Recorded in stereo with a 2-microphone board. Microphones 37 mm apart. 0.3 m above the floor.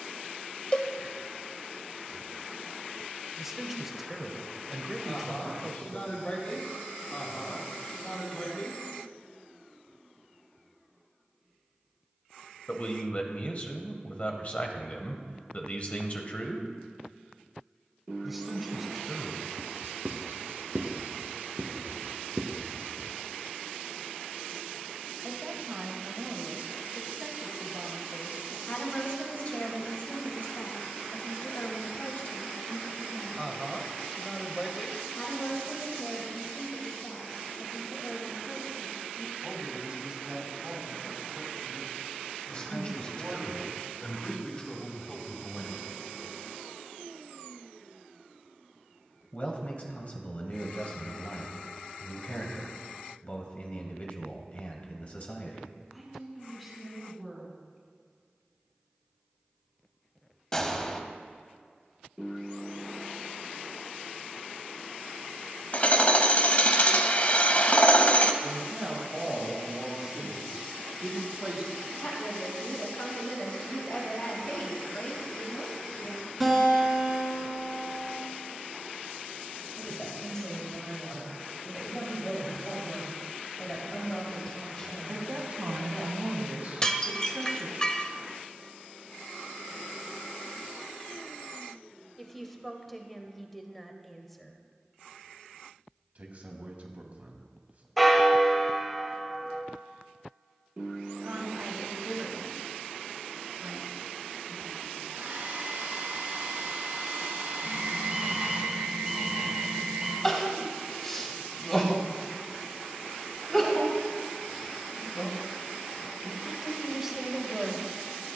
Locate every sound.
0.7 s a cowbell: 30° left (ahead or behind), 0.6 m
3.4 s a man speaking: 10° right (ahead or behind), 1.0 m
5.0 s a woman speaking: 40° left (ahead or behind), 3.5 m
7.1 s a woman speaking: 35° left (ahead or behind), 2.5 m
12.7 s a man speaking: 35° left (ahead or behind), 1.1 m
18.2 s a man speaking: 5° right (ahead or behind), 1.0 m
19.6 s writing: 70° right (ahead or behind), 1.2 m
25.2 s a woman speaking: 50° right (ahead or behind), 1.8 m
28.7 s a woman speaking: 45° left (ahead or behind), 1.7 m
33.4 s a woman speaking: 5° left (ahead or behind), 1.1 m
35.1 s a woman speaking: 30° left (ahead or behind), 1.7 m
39.4 s a man speaking: 25° right (ahead or behind), 2.5 m
42.5 s a man speaking: 30° left (ahead or behind), 1.9 m
49.3 s a man speaking: 40° left (ahead or behind), 1.3 m
55.9 s a woman speaking: centre (ahead or behind), 2.5 m
60.5 s a gunshot: 15° left (ahead or behind), 1.0 m
65.7 s hammering: 40° left (ahead or behind), 0.7 m
68.4 s a man speaking: 20° right (ahead or behind), 3 m
71.9 s a woman speaking: 50° left (ahead or behind), 3 m
76.4 s a guitar: centre (ahead or behind), 2.5 m
79.8 s a woman speaking: 25° left (ahead or behind), 1.9 m
85.1 s a woman speaking: 45° right (ahead or behind), 1.6 m
86.8 s dishes clattering: 20° left (ahead or behind), 0.6 m
92.2 s a woman speaking: 5° left (ahead or behind), 0.9 m
96.2 s a man speaking: 45° right (ahead or behind), 1.9 m
98.0 s a bell: centre (ahead or behind), 0.9 m
101.2 s a woman speaking: 50° right (ahead or behind), 2 m
105.1 s a hair dryer: 75° right (ahead or behind), 3.5 m
107.6 s an alarm: 20° right (ahead or behind), 2.5 m
110.2 s crying: 10° left (ahead or behind), 1.6 m
116.4 s a woman speaking: 10° right (ahead or behind), 1.5 m